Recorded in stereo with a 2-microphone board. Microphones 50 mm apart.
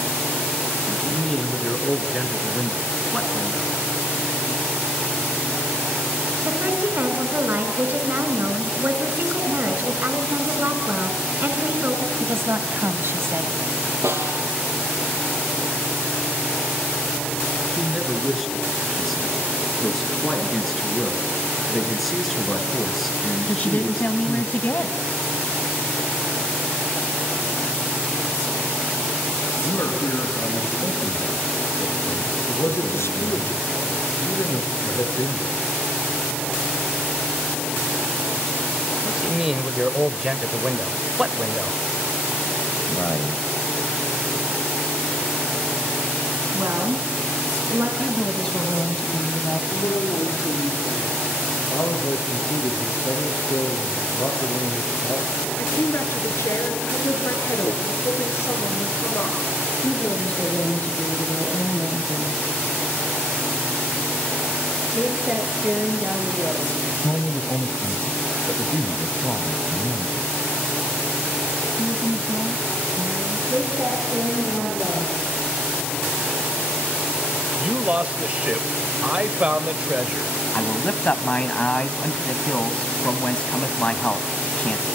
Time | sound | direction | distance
0.9 | a man speaking | centre (ahead or behind) | 4 m
6.5 | a woman speaking | 45° right (ahead or behind) | 4 m
12.2 | a woman speaking | 55° right (ahead or behind) | 2.5 m
14.0 | a snare drum | 70° right (ahead or behind) | 5 m
17.7 | a man speaking | centre (ahead or behind) | 4.5 m
23.5 | a woman speaking | 40° left (ahead or behind) | 1.9 m
29.6 | a man speaking | 75° left (ahead or behind) | 5.5 m
32.5 | a man speaking | 60° left (ahead or behind) | 5.5 m
39.0 | a man speaking | 15° right (ahead or behind) | 1.1 m
42.9 | a man speaking | 30° left (ahead or behind) | 1.6 m
46.5 | a woman speaking | 55° right (ahead or behind) | 4 m
48.0 | a woman speaking | 15° left (ahead or behind) | 2.0 m
49.7 | a woman speaking | 80° left | 6.5 m
51.7 | a man speaking | 55° left (ahead or behind) | 8.5 m
55.6 | a woman speaking | 65° left (ahead or behind) | 6 m
59.8 | a woman speaking | 30° left (ahead or behind) | 7 m
65.0 | a woman speaking | 20° right (ahead or behind) | 5.5 m
67.0 | a man speaking | 30° left (ahead or behind) | 1.4 m
71.8 | a woman speaking | 45° right (ahead or behind) | 3 m
73.5 | a woman speaking | 35° right (ahead or behind) | 9.5 m
77.6 | a man speaking | 30° right (ahead or behind) | 1.0 m
80.5 | a man speaking | 25° left (ahead or behind) | 1.9 m